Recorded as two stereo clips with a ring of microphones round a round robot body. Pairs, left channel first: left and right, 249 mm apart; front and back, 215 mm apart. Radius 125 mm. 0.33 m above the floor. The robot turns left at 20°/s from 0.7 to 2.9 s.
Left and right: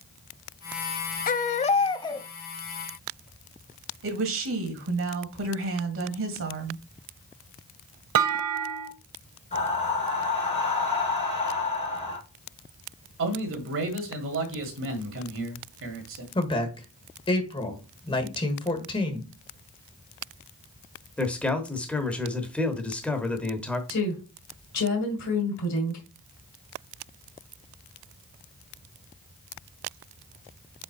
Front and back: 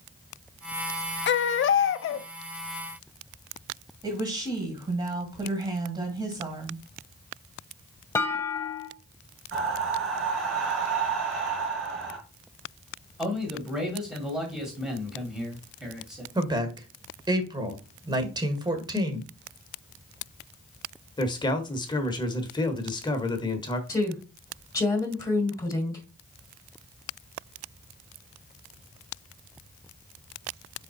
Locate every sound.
1.3 s a baby crying: 35° left, 0.5 m; by 2.3 s 15° left, 0.5 m
4.0 s a woman speaking: 110° right, 1.7 m
8.2 s a clunk: 75° right, 0.9 m
9.5 s breathing: 155° left, 3 m
13.2 s a man speaking: 95° right, 1.9 m
16.4 s a woman speaking: 135° left, 1.5 m
21.2 s a man speaking: 15° left, 1.1 m
23.9 s a woman speaking: 70° left, 2 m